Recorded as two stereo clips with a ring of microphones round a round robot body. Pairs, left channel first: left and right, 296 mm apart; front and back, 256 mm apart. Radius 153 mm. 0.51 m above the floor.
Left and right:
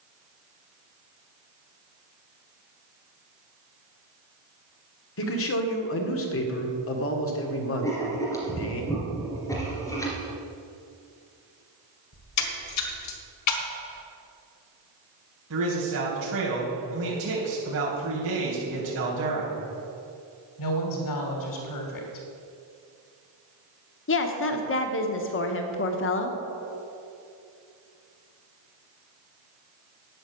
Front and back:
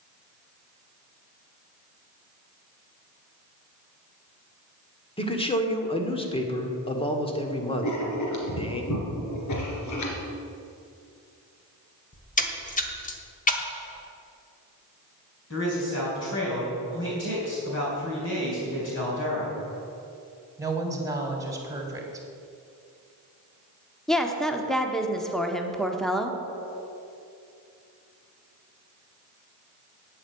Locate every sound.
5.2 s a man speaking: 65° left, 1.9 m
7.8 s writing: 10° left, 2.5 m
12.1 s a splash: 60° left, 1.6 m
15.5 s a man speaking: 50° right, 3.5 m
20.6 s a woman speaking: 105° left, 3.5 m
24.1 s a woman speaking: 90° left, 1.2 m